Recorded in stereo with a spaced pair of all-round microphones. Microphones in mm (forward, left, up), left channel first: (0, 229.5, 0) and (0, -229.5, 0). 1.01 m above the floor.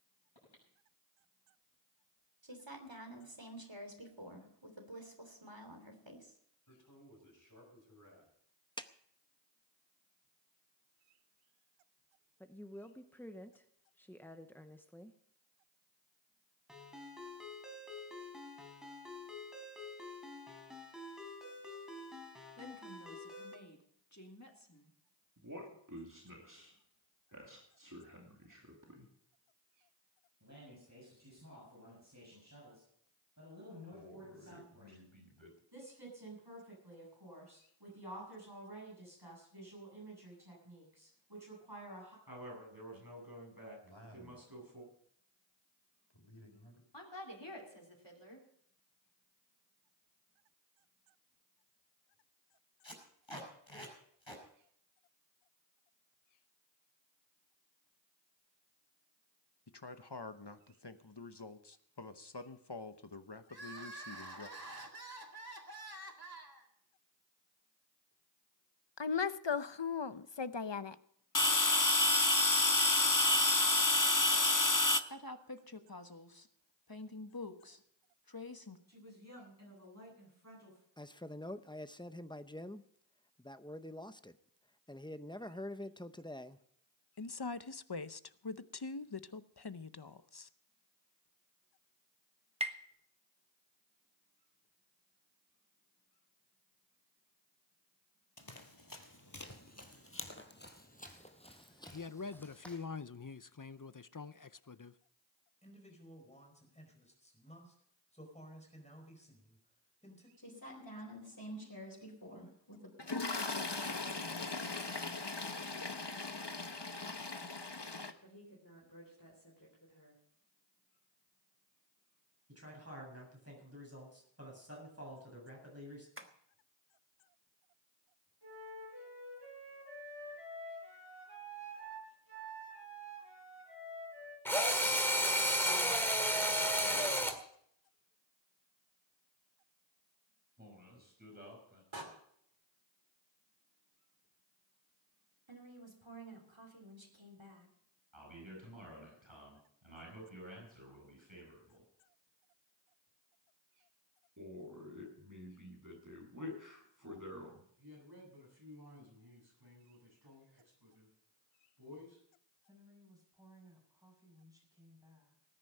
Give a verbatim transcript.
She sat down in the same chair as before, with a blissful smile on her face. Her tongue was as sharp as her eye. But you will be prudent, she added earnestly. Then come those of her maid, Jane Metson. What business? Asked Sir Henry sharply. The landing space was too small for one of the station shuttles, but a little northward and southward. That... This fits in perfectly, of course, with the author's already discussed visual imagery techniques, which require a... However, there was no going back. Loud. It must go full. The leading record. I'm glad to hear it, says the fiddler. He tried hard not to think of the results of a sudden fall to the rapidly receding depth. I must go home, said Diana. Cut out picture puzzles, painting books, tracing. She was young and of a light and fragile. As for the note I had sent him by Jim, that worthy lost it, and he had never heard of it till today. Inside his waist were the two little penny dolls. He had read but a few lines when he exclaimed with a strong expletive, "Individual wants and interests must, so far as can now be seen, continue." She sat down in the same chair as before, with a... But he could not broach that subject with her. He tried hard not to think of the results of a sudden fall to the rapidly receding... Mona stood up and... Henry was pouring out coffee when she came back. I'll be here tomorrow night, Tom, and I hope your answer will be favorable. Or it may be that they wish for their own. He had read but a few lines when he exclaimed with a strong expletive, "Boys?" Henry was pouring out coffee when she came back.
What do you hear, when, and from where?
0.3 s breathing: 60° left (ahead or behind), 6.5 m
2.4 s a woman speaking: 70° right (ahead or behind), 3 m
6.7 s a man speaking: 45° left (ahead or behind), 6.5 m
8.8 s a clap: 10° left (ahead or behind), 0.7 m
12.4 s a woman speaking: 5° left (ahead or behind), 0.9 m
16.7 s a ringtone: centre (ahead or behind), 3 m
22.6 s a woman speaking: 35° left (ahead or behind), 2.5 m
25.4 s a man speaking: 45° right (ahead or behind), 2.5 m
30.4 s a man speaking: 35° right (ahead or behind), 7.5 m
33.9 s a man speaking: 80° right, 5.5 m
35.7 s a woman speaking: 55° right (ahead or behind), 8.5 m
42.3 s a man speaking: 50° right (ahead or behind), 8.5 m
43.8 s a man speaking: 70° left (ahead or behind), 4.5 m
46.9 s a woman speaking: 65° left (ahead or behind), 3.5 m
52.8 s tape being pulled: 80° left, 5.5 m
59.7 s a man speaking: 60° left (ahead or behind), 1.0 m
63.5 s crying: 50° right (ahead or behind), 2 m
69.0 s a woman speaking: 65° left (ahead or behind), 0.7 m
71.3 s a bell: 45° left (ahead or behind), 0.8 m
75.1 s a woman speaking: 50° left (ahead or behind), 1.4 m
78.9 s a woman speaking: 35° right (ahead or behind), 9 m
81.0 s a man speaking: 10° left (ahead or behind), 0.7 m
87.2 s a woman speaking: 55° left (ahead or behind), 0.7 m
92.6 s tapping: 15° right (ahead or behind), 1.0 m
98.4 s running footsteps: 55° left (ahead or behind), 1.9 m; by 102.8 s centre (ahead or behind), 3 m
101.9 s a man speaking: 45° left (ahead or behind), 0.6 m
105.6 s a man speaking: 15° left (ahead or behind), 4.5 m
110.4 s a woman speaking: 50° left (ahead or behind), 4.5 m
113.0 s a toilet flushing: 60° left (ahead or behind), 1.0 m
118.2 s a woman speaking: 45° left (ahead or behind), 4 m
122.5 s a man speaking: 30° right (ahead or behind), 8.5 m
126.2 s tapping: 25° right (ahead or behind), 1.3 m
128.4 s a flute: 55° right (ahead or behind), 8.5 m
134.4 s a drill: 5° left (ahead or behind), 1.7 m
140.6 s a man speaking: 20° right (ahead or behind), 6.5 m
141.9 s a door slam: 85° right, 3 m
145.5 s a woman speaking: 75° right (ahead or behind), 3.5 m
148.1 s a man speaking: 90° right, 8 m
154.4 s a man speaking: 40° right (ahead or behind), 7.5 m
157.8 s a man speaking: 55° right (ahead or behind), 9.5 m
162.7 s a woman speaking: 5° right (ahead or behind), 6.5 m